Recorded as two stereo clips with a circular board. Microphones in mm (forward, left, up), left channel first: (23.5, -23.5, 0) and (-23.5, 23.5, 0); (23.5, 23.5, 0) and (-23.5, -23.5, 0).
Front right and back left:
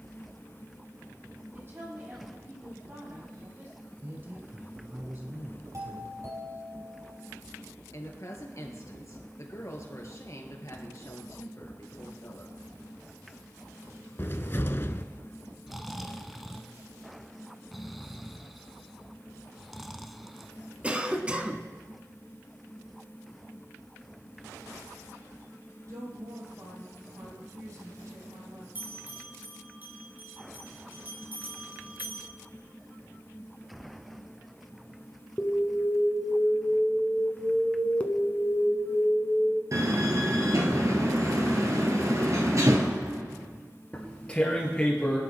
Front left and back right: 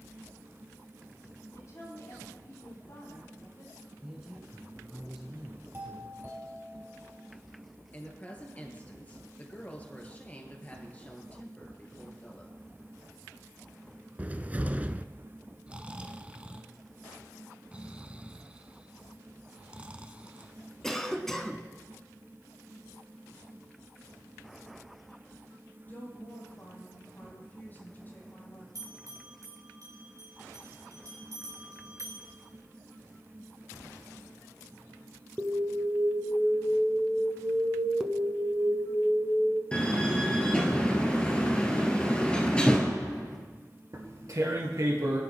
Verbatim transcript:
In the present instance, the girls were ashamed of having shown temper before Philip. Don't mortify me by refusing to take my life. Tearing paper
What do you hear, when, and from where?
1.5 s a woman speaking: 85° left, 6.5 m
4.0 s a man speaking: 150° left, 1.4 m
5.7 s a doorbell: 165° left, 6.5 m
7.9 s a woman speaking: 20° right, 3 m
14.2 s a cupboard door: 80° right, 0.5 m
15.7 s snoring: 140° right, 0.7 m
20.8 s a cough: 115° left, 1.0 m
25.9 s a woman speaking: 105° left, 5.5 m
28.8 s a bell: 165° right, 4.5 m
35.4 s an alarm: 75° right, 1.2 m
39.7 s a door slam: 115° left, 2 m
43.9 s tearing paper: 115° right, 2.5 m